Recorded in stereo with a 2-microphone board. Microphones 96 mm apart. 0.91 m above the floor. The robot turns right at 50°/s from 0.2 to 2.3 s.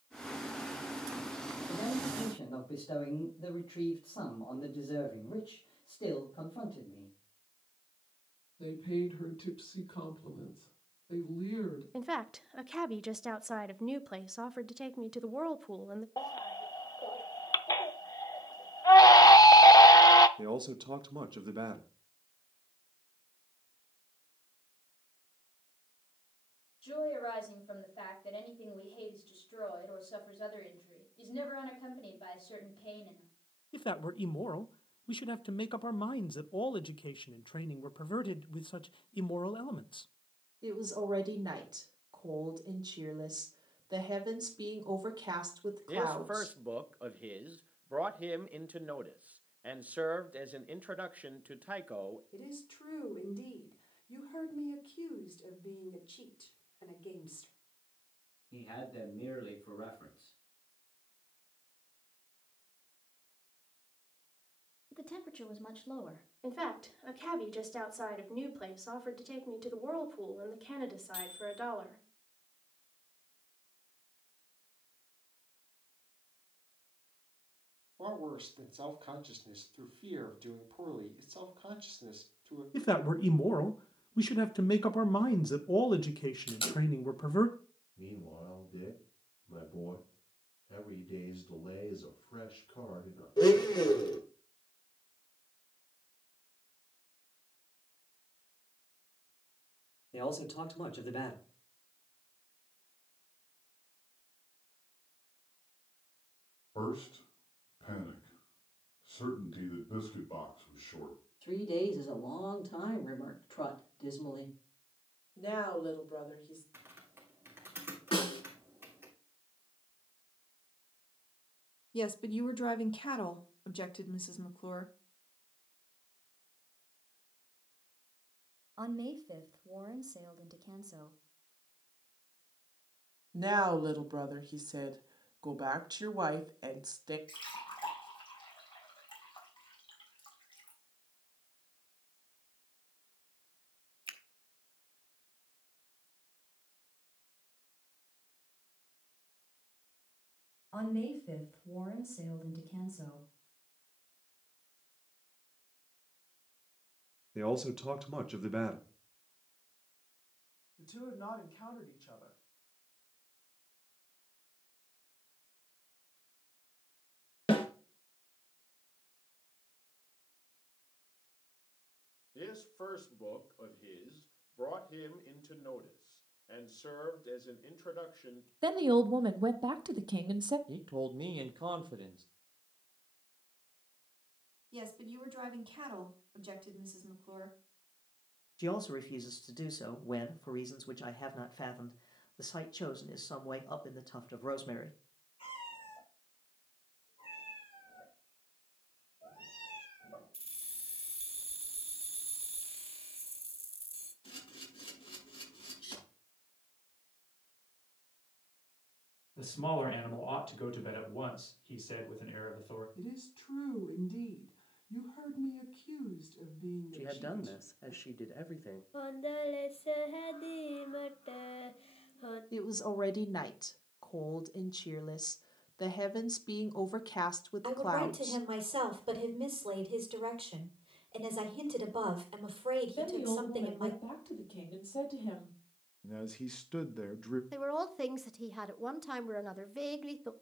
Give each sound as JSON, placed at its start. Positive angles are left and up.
{"t": 1.7, "sound": "a man speaking", "azimuth_deg": 45, "distance_m": 4.5}
{"t": 8.6, "sound": "a woman speaking", "side_deg": 85, "distance_m": 5.5}
{"t": 11.9, "sound": "a woman speaking", "side_deg": -5, "distance_m": 0.5}
{"t": 16.2, "sound": "a baby crying", "side_deg": 40, "distance_m": 0.6}
{"t": 20.4, "sound": "a man speaking", "side_deg": -55, "distance_m": 0.9}
{"t": 26.8, "sound": "a woman speaking", "side_deg": 80, "distance_m": 6.0}
{"t": 33.7, "sound": "a man speaking", "side_deg": 60, "distance_m": 0.5}
{"t": 40.6, "sound": "a woman speaking", "side_deg": -50, "distance_m": 2.5}
{"t": 45.9, "sound": "a man speaking", "side_deg": -15, "distance_m": 0.7}
{"t": 52.3, "sound": "a woman speaking", "side_deg": 60, "distance_m": 3.0}
{"t": 58.5, "sound": "a man speaking", "side_deg": 60, "distance_m": 5.5}
{"t": 64.9, "sound": "a woman speaking", "side_deg": 10, "distance_m": 1.3}
{"t": 66.4, "sound": "a woman speaking", "side_deg": 0, "distance_m": 3.0}
{"t": 71.1, "sound": "a microwave", "side_deg": 80, "distance_m": 6.5}
{"t": 78.0, "sound": "a man speaking", "side_deg": -75, "distance_m": 2.5}
{"t": 82.7, "sound": "a man speaking", "side_deg": 45, "distance_m": 0.7}
{"t": 86.5, "sound": "tape being pulled", "side_deg": 70, "distance_m": 5.0}
{"t": 88.0, "sound": "a man speaking", "side_deg": 85, "distance_m": 5.5}
{"t": 93.4, "sound": "a blender", "side_deg": 45, "distance_m": 1.6}
{"t": 100.1, "sound": "a man speaking", "side_deg": 80, "distance_m": 2.5}
{"t": 106.8, "sound": "a man speaking", "side_deg": 75, "distance_m": 4.0}
{"t": 111.4, "sound": "a woman speaking", "side_deg": 70, "distance_m": 5.5}
{"t": 115.4, "sound": "a woman speaking", "side_deg": 60, "distance_m": 4.5}
{"t": 116.7, "sound": "typing on a keyboard", "side_deg": -25, "distance_m": 3.0}
{"t": 118.1, "sound": "a snare drum", "side_deg": 75, "distance_m": 6.5}
{"t": 121.9, "sound": "a woman speaking", "side_deg": 60, "distance_m": 1.0}
{"t": 128.8, "sound": "a woman speaking", "side_deg": -40, "distance_m": 1.0}
{"t": 133.3, "sound": "a woman speaking", "side_deg": -45, "distance_m": 1.2}
{"t": 137.3, "sound": "a splash", "side_deg": 60, "distance_m": 3.5}
{"t": 144.1, "sound": "a finger snap", "side_deg": -65, "distance_m": 1.1}
{"t": 150.7, "sound": "a woman speaking", "side_deg": 25, "distance_m": 3.5}
{"t": 157.3, "sound": "a man speaking", "side_deg": -5, "distance_m": 0.9}
{"t": 160.8, "sound": "a woman speaking", "side_deg": 45, "distance_m": 4.5}
{"t": 167.5, "sound": "a snare drum", "side_deg": 65, "distance_m": 2.0}
{"t": 172.3, "sound": "a man speaking", "side_deg": 40, "distance_m": 1.8}
{"t": 178.6, "sound": "a woman speaking", "side_deg": -50, "distance_m": 0.8}
{"t": 180.7, "sound": "a man speaking", "side_deg": -55, "distance_m": 0.8}
{"t": 184.7, "sound": "a woman speaking", "side_deg": -70, "distance_m": 3.0}
{"t": 188.6, "sound": "a man speaking", "side_deg": 40, "distance_m": 0.9}
{"t": 195.4, "sound": "a cat meowing", "side_deg": 85, "distance_m": 5.5}
{"t": 200.3, "sound": "keys jangling", "side_deg": -85, "distance_m": 1.2}
{"t": 204.2, "sound": "a camera shutter", "side_deg": 80, "distance_m": 6.5}
{"t": 209.4, "sound": "a man speaking", "side_deg": 80, "distance_m": 5.5}
{"t": 212.9, "sound": "a woman speaking", "side_deg": 80, "distance_m": 6.0}
{"t": 216.9, "sound": "a woman speaking", "side_deg": 25, "distance_m": 1.1}
{"t": 218.9, "sound": "singing", "side_deg": 85, "distance_m": 0.9}
{"t": 222.5, "sound": "a woman speaking", "side_deg": 45, "distance_m": 0.9}
{"t": 227.6, "sound": "a woman speaking", "side_deg": -80, "distance_m": 2.5}
{"t": 233.0, "sound": "a woman speaking", "side_deg": 70, "distance_m": 5.5}
{"t": 236.0, "sound": "a man speaking", "side_deg": 5, "distance_m": 0.6}
{"t": 237.5, "sound": "a woman speaking", "side_deg": -5, "distance_m": 0.8}